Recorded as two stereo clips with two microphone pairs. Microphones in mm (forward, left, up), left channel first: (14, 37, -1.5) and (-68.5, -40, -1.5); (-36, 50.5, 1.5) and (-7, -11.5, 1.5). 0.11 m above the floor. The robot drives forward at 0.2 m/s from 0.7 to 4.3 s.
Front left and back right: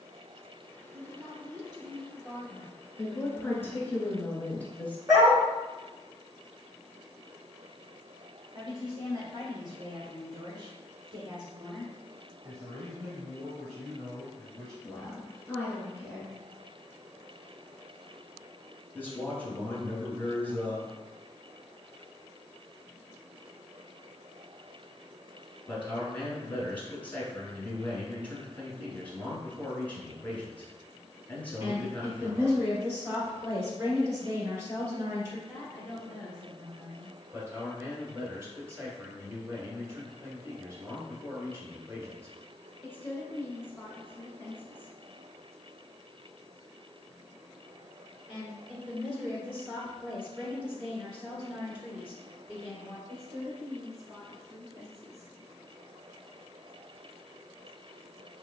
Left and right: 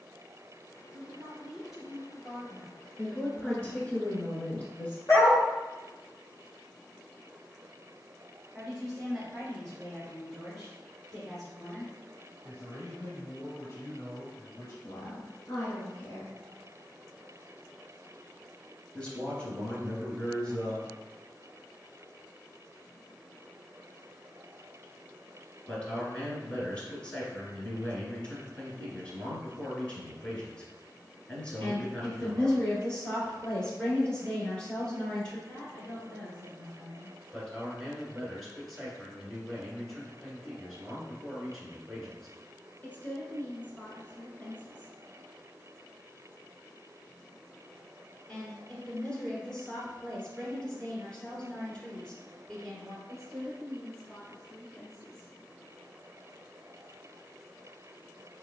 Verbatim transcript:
At what particular moment was... How did you stand that fighting yesterday afternoon, George? Dick asked Connor. Is there anything more which you know in which... Well, I don't care. This watch of mine never varies up. But our man of letters quit ciphering in a new way and returned to plain figures long before reaching the equations. And so and we did not if the misery of this soft place bring to disdain ourselves and our interest. That I don't know, said my father. But our man of letters quit ciphering in a new way and returned to plain figures long before reaching the equations. It stood at the meeting spot next to the fences. And if the misery of this soft place bring to disdain ourselves and our entreaties, began one. It stood at the meeting spot next to the fences.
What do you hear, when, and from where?
0.9 s a woman speaking: 140° right, 1.3 m; by 4.0 s 160° right, 1.7 m
3.0 s a woman speaking: 75° left, 1.2 m; by 5.0 s 100° left, 1.2 m
5.1 s a dog barking: 165° left, 1.7 m
8.5 s a woman speaking: 155° right, 1.5 m
12.4 s a man speaking: 130° left, 2.0 m
14.8 s a woman speaking: 105° left, 1.3 m
18.9 s a man speaking: 90° left, 1.3 m
25.7 s a man speaking: 90° left, 1.4 m
31.6 s a woman speaking: straight behind, 1.7 m
35.5 s a woman speaking: 140° left, 1.6 m
37.3 s a man speaking: 155° right, 1.3 m
42.8 s a woman speaking: 100° left, 1.2 m
48.3 s a woman speaking: 160° left, 1.5 m
53.1 s a woman speaking: 160° right, 1.6 m